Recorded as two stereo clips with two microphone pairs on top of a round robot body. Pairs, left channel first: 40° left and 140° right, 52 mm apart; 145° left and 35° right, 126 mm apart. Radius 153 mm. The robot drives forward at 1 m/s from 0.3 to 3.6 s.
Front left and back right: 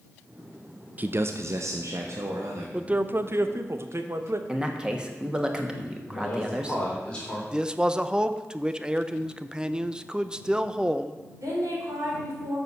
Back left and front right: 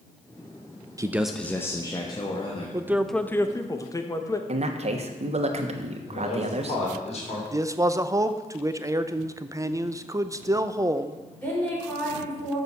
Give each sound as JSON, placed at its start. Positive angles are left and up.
{"t": 1.0, "sound": "a man speaking", "azimuth_deg": -95, "distance_m": 0.6}
{"t": 2.7, "sound": "a man speaking", "azimuth_deg": -80, "distance_m": 0.7}
{"t": 4.5, "sound": "a man speaking", "azimuth_deg": -70, "distance_m": 1.3}
{"t": 6.1, "sound": "a man speaking", "azimuth_deg": 110, "distance_m": 4.0}
{"t": 7.5, "sound": "a man speaking", "azimuth_deg": -85, "distance_m": 0.7}
{"t": 11.4, "sound": "a woman speaking", "azimuth_deg": -140, "distance_m": 4.5}